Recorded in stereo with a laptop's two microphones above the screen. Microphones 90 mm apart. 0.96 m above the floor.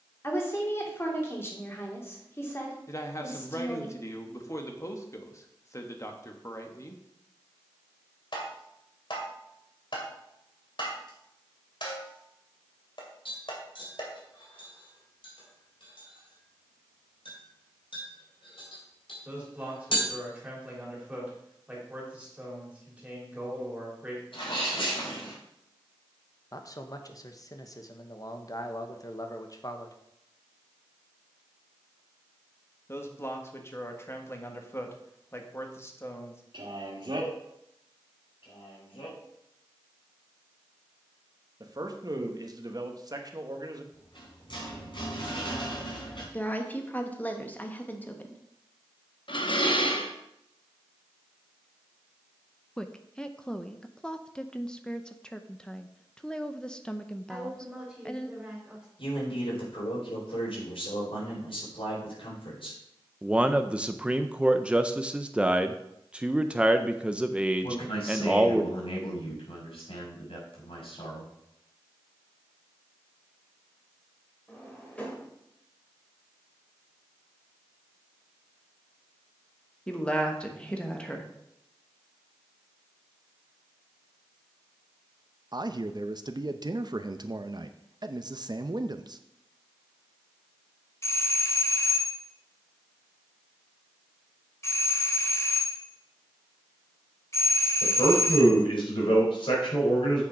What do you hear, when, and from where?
0.2 s a woman speaking: 25° left (ahead or behind), 3 m
2.9 s a man speaking: 35° left (ahead or behind), 1.1 m
8.3 s tapping: 60° left (ahead or behind), 2 m
13.2 s tapping: 75° left (ahead or behind), 3.5 m
19.2 s a man speaking: 15° right (ahead or behind), 3 m
24.3 s a sneeze: 80° left, 5 m
26.5 s a man speaking: 40° left (ahead or behind), 1.0 m
32.9 s a man speaking: 30° left (ahead or behind), 1.6 m
36.5 s a man speaking: 65° right (ahead or behind), 2.0 m
38.4 s a man speaking: 75° left (ahead or behind), 5 m
41.6 s a man speaking: 45° right (ahead or behind), 1.1 m
43.9 s a rattle: 60° left (ahead or behind), 3.5 m
46.3 s a woman speaking: 20° left (ahead or behind), 0.8 m
49.3 s dishes clattering: 65° left (ahead or behind), 0.9 m
52.8 s a woman speaking: 10° left (ahead or behind), 0.5 m
57.3 s a woman speaking: 5° right (ahead or behind), 3.5 m
59.0 s a man speaking: 80° left, 4.5 m
63.2 s a man speaking: 10° right (ahead or behind), 0.5 m
67.6 s a man speaking: 85° left, 5.5 m
74.5 s a drawer: 15° left (ahead or behind), 1.7 m
79.9 s a woman speaking: 10° left (ahead or behind), 1.1 m
85.5 s a man speaking: 50° right (ahead or behind), 0.6 m
91.0 s a doorbell: 30° left (ahead or behind), 0.9 m
97.8 s a man speaking: 70° left (ahead or behind), 4.5 m